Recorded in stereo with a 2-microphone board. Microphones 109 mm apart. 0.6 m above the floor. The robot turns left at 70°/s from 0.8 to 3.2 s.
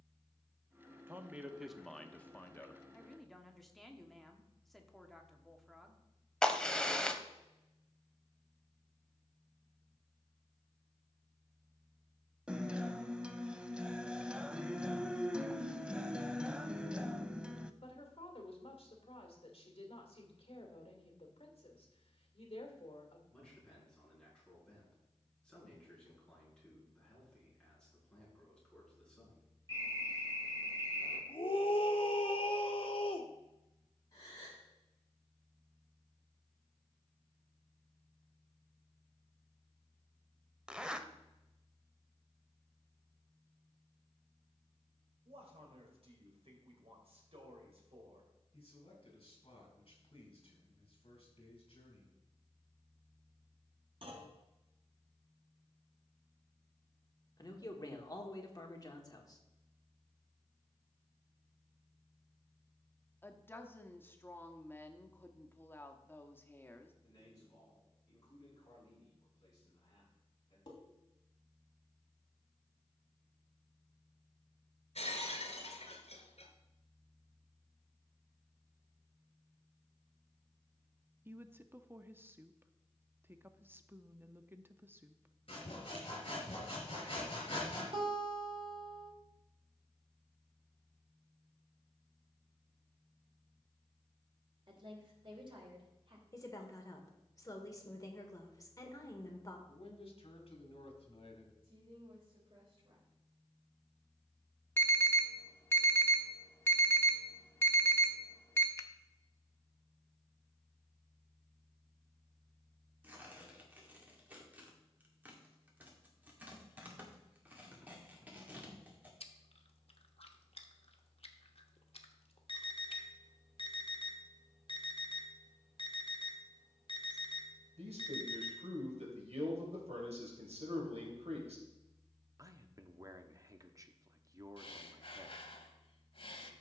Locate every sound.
1.1 s a man speaking: 20° right (ahead or behind), 0.8 m; by 2.8 s 25° left (ahead or behind), 0.8 m
2.9 s a woman speaking: 15° left (ahead or behind), 1.1 m; by 6.0 s centre (ahead or behind), 1.1 m
6.4 s a crack: 10° left (ahead or behind), 0.8 m
12.5 s a guitar: 10° right (ahead or behind), 0.5 m
17.8 s a woman speaking: 55° left (ahead or behind), 2 m
23.3 s a man speaking: 10° left (ahead or behind), 5.5 m
29.7 s an alarm: 35° left (ahead or behind), 6 m
31.3 s a scream: 55° left (ahead or behind), 1.5 m
34.1 s a gasp: 35° left (ahead or behind), 5 m
40.7 s a zipper: 10° right (ahead or behind), 0.6 m
45.2 s a man speaking: 60° right (ahead or behind), 2.5 m
48.5 s a man speaking: 55° left (ahead or behind), 4.5 m
54.0 s a clunk: 55° right (ahead or behind), 2.5 m
57.4 s a man speaking: 35° left (ahead or behind), 1.5 m
63.2 s a woman speaking: 20° left (ahead or behind), 0.9 m
67.0 s a man speaking: 35° left (ahead or behind), 6 m
70.7 s dishes clattering: 40° left (ahead or behind), 2.5 m
75.0 s breaking glass: 75° left (ahead or behind), 1.4 m
81.2 s a woman speaking: 20° right (ahead or behind), 0.6 m
85.5 s sawing: 55° left (ahead or behind), 5 m
87.9 s a guitar: 55° right (ahead or behind), 2.5 m
94.7 s a woman speaking: 50° right (ahead or behind), 3 m
96.3 s a woman speaking: 30° left (ahead or behind), 1.7 m
99.7 s a man speaking: 60° left (ahead or behind), 1.8 m
101.6 s a woman speaking: 50° right (ahead or behind), 3 m
104.8 s an alarm: 20° left (ahead or behind), 1.0 m
108.8 s a finger snap: 25° left (ahead or behind), 0.7 m
113.0 s tearing paper: 15° right (ahead or behind), 1.8 m
119.2 s chewing: 60° left (ahead or behind), 1.0 m
122.5 s an alarm: 50° left (ahead or behind), 1.9 m
127.8 s a man speaking: 75° right (ahead or behind), 2.5 m
132.4 s a man speaking: 30° right (ahead or behind), 0.8 m
134.6 s breathing: 55° left (ahead or behind), 1.0 m